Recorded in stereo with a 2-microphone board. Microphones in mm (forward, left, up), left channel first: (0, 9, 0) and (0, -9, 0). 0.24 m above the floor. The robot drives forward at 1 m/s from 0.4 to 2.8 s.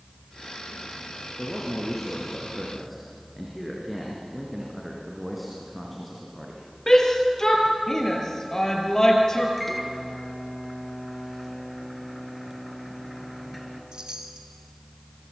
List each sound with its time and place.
1.4 s a man speaking: centre (ahead or behind), 5.5 m
6.9 s a shout: 25° left (ahead or behind), 4.5 m
9.6 s a microwave: centre (ahead or behind), 3 m
13.9 s a chime: 50° right (ahead or behind), 2.5 m